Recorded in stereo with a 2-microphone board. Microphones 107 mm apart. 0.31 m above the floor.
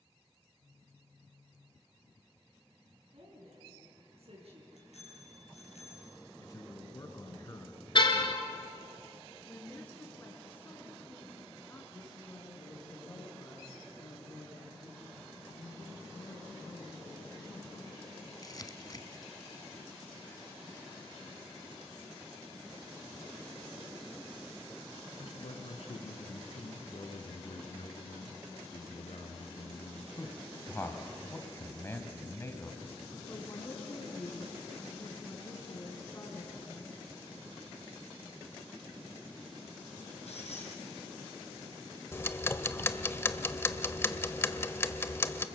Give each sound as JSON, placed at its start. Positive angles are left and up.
{"t": 3.1, "sound": "a woman speaking", "side_deg": -65, "distance_m": 3.5}
{"t": 4.7, "sound": "a bicycle bell", "side_deg": 80, "distance_m": 5.0}
{"t": 6.4, "sound": "a man speaking", "side_deg": 30, "distance_m": 3.0}
{"t": 8.0, "sound": "a car horn", "side_deg": 50, "distance_m": 2.0}
{"t": 9.4, "sound": "a woman speaking", "side_deg": 20, "distance_m": 3.5}
{"t": 11.9, "sound": "a woman speaking", "side_deg": 40, "distance_m": 9.0}
{"t": 18.4, "sound": "crumpling", "side_deg": 35, "distance_m": 0.9}
{"t": 25.2, "sound": "a man speaking", "side_deg": 75, "distance_m": 3.0}
{"t": 30.2, "sound": "a man speaking", "side_deg": 25, "distance_m": 1.9}
{"t": 33.3, "sound": "a woman speaking", "side_deg": 30, "distance_m": 4.0}
{"t": 40.3, "sound": "a squeak", "side_deg": 75, "distance_m": 4.5}
{"t": 42.1, "sound": "ticking", "side_deg": 20, "distance_m": 0.8}